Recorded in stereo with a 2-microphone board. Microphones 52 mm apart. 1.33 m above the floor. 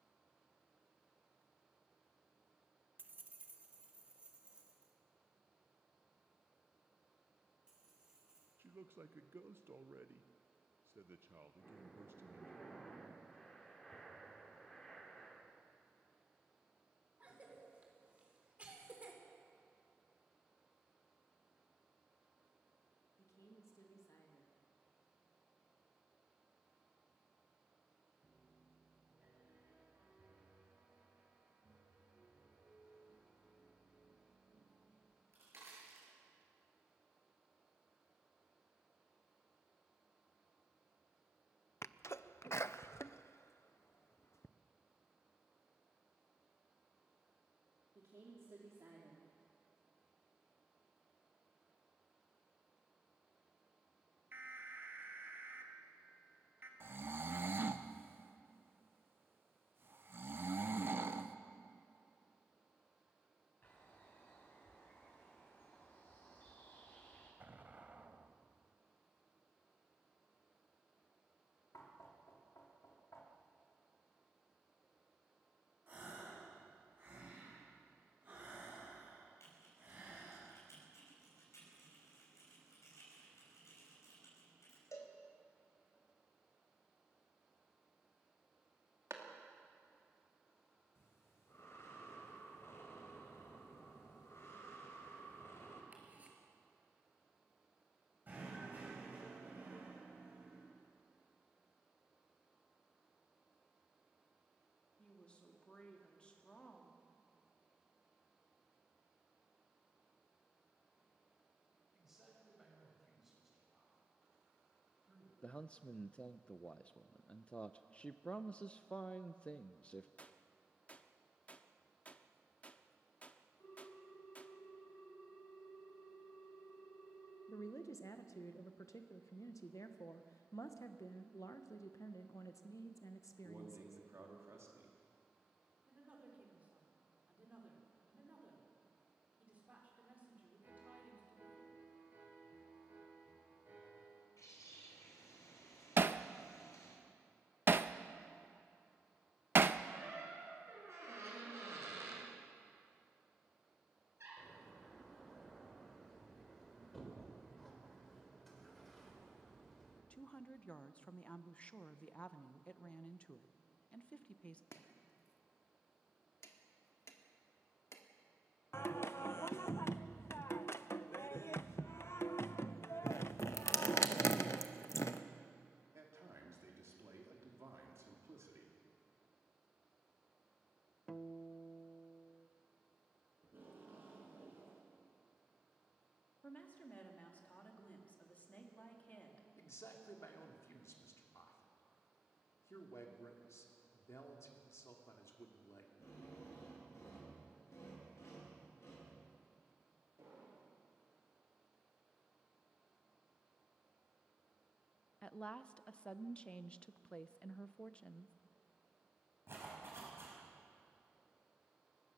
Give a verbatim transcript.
She looks like a ghost already, said the child, again bursting into crying. He came and stood beside her. He came and stood beside her. He was so brave and strong. Exactly my own views, Mister Bob. The huntsman thanked the wise woman and thought, she promises fine things if... The religious attitude of a particular community, therefore, must have been largely dependent on its needs and experiences. One day the crowd oppressed me. And another came to some, and another, and another. He dispatched a messenger with the tidings to them. Two hundred yards from the embouchure of the avenue, it ran into it, and fifty paces. At times, they display a divine simplicity. Where Master Meadow Mouse caught a glimpse of the snake-like head. Exactly my own views, Mister Moth. Here Wagner is balancing himself on his wooden leg. At last, a sudden change took place in her fortunes.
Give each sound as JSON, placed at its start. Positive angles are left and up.
{"t": 3.0, "sound": "keys jangling", "side_deg": -40, "distance_m": 1.1}
{"t": 8.6, "sound": "a man speaking", "side_deg": -45, "distance_m": 0.7}
{"t": 11.6, "sound": "breathing", "side_deg": 10, "distance_m": 4.0}
{"t": 17.2, "sound": "a cough", "side_deg": -25, "distance_m": 4.5}
{"t": 23.2, "sound": "a woman speaking", "side_deg": 75, "distance_m": 2.0}
{"t": 28.2, "sound": "a piano", "side_deg": -35, "distance_m": 4.5}
{"t": 35.0, "sound": "a crack", "side_deg": -55, "distance_m": 10.0}
{"t": 41.8, "sound": "a sneeze", "side_deg": 55, "distance_m": 0.5}
{"t": 48.0, "sound": "a woman speaking", "side_deg": -60, "distance_m": 2.5}
{"t": 54.3, "sound": "an alarm", "side_deg": -40, "distance_m": 2.0}
{"t": 56.8, "sound": "snoring", "side_deg": -45, "distance_m": 0.9}
{"t": 63.6, "sound": "a bird", "side_deg": 40, "distance_m": 6.5}
{"t": 67.4, "sound": "an explosion", "side_deg": -35, "distance_m": 1.3}
{"t": 71.7, "sound": "knocking", "side_deg": 75, "distance_m": 3.0}
{"t": 75.9, "sound": "a gasp", "side_deg": -40, "distance_m": 8.5}
{"t": 79.4, "sound": "typing on a keyboard", "side_deg": 70, "distance_m": 8.0}
{"t": 84.9, "sound": "a cowbell", "side_deg": 70, "distance_m": 3.0}
{"t": 89.1, "sound": "a clap", "side_deg": -65, "distance_m": 2.5}
{"t": 91.0, "sound": "breathing", "side_deg": 55, "distance_m": 3.5}
{"t": 95.9, "sound": "ticking", "side_deg": -30, "distance_m": 3.5}
{"t": 98.3, "sound": "knocking", "side_deg": -35, "distance_m": 7.5}
{"t": 105.0, "sound": "a woman speaking", "side_deg": 20, "distance_m": 2.0}
{"t": 111.9, "sound": "a man speaking", "side_deg": -10, "distance_m": 7.5}
{"t": 115.4, "sound": "a man speaking", "side_deg": 20, "distance_m": 0.5}
{"t": 120.2, "sound": "a gunshot", "side_deg": 25, "distance_m": 0.9}
{"t": 123.6, "sound": "a ringtone", "side_deg": 65, "distance_m": 3.0}
{"t": 127.5, "sound": "a woman speaking", "side_deg": 80, "distance_m": 0.9}
{"t": 133.4, "sound": "a man speaking", "side_deg": -60, "distance_m": 2.5}
{"t": 135.9, "sound": "a woman speaking", "side_deg": -30, "distance_m": 4.5}
{"t": 140.6, "sound": "a piano", "side_deg": -40, "distance_m": 4.0}
{"t": 144.4, "sound": "a bird", "side_deg": 80, "distance_m": 3.5}
{"t": 146.0, "sound": "hammering", "side_deg": -45, "distance_m": 0.6}
{"t": 149.8, "sound": "a squeak", "side_deg": -60, "distance_m": 5.0}
{"t": 154.4, "sound": "a door slam", "side_deg": 5, "distance_m": 4.0}
{"t": 160.1, "sound": "a woman speaking", "side_deg": 25, "distance_m": 0.8}
{"t": 164.7, "sound": "chopping", "side_deg": 60, "distance_m": 1.6}
{"t": 168.7, "sound": "singing", "side_deg": 55, "distance_m": 0.5}
{"t": 173.1, "sound": "dripping", "side_deg": 65, "distance_m": 0.8}
{"t": 175.9, "sound": "a man speaking", "side_deg": -60, "distance_m": 3.5}
{"t": 181.1, "sound": "a guitar", "side_deg": 10, "distance_m": 0.7}
{"t": 183.4, "sound": "tape being pulled", "side_deg": -40, "distance_m": 4.5}
{"t": 186.4, "sound": "a woman speaking", "side_deg": 30, "distance_m": 2.5}
{"t": 189.6, "sound": "a man speaking", "side_deg": 60, "distance_m": 2.5}
{"t": 196.0, "sound": "a drill", "side_deg": 60, "distance_m": 9.0}
{"t": 200.2, "sound": "an explosion", "side_deg": -65, "distance_m": 8.5}
{"t": 205.2, "sound": "a woman speaking", "side_deg": 20, "distance_m": 0.6}
{"t": 209.5, "sound": "a zipper", "side_deg": -50, "distance_m": 5.5}